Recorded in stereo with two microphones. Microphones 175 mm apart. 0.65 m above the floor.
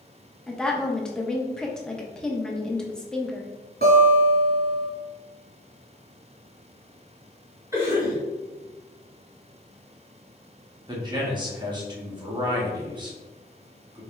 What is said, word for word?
At that moment the ring pricked like a pin running into his finger. The genus has two varieties.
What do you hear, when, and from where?
0.5 s a woman speaking: 5° left (ahead or behind), 0.6 m
3.8 s a guitar: 65° right (ahead or behind), 1.9 m
7.7 s a cough: 15° right (ahead or behind), 1.4 m
10.9 s a man speaking: 25° right (ahead or behind), 0.9 m